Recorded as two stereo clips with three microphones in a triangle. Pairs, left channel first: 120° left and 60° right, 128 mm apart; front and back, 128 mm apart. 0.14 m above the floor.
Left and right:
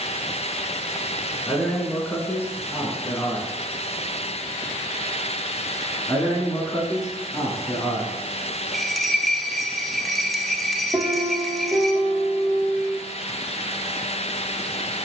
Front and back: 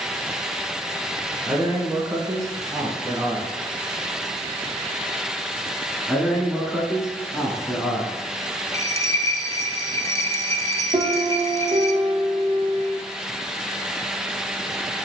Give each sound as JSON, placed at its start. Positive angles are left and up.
{"t": 1.5, "sound": "a man speaking", "azimuth_deg": 170, "distance_m": 1.3}
{"t": 6.1, "sound": "a man speaking", "azimuth_deg": 100, "distance_m": 1.5}
{"t": 8.7, "sound": "a bell", "azimuth_deg": 30, "distance_m": 0.5}
{"t": 10.9, "sound": "a piano", "azimuth_deg": -130, "distance_m": 1.1}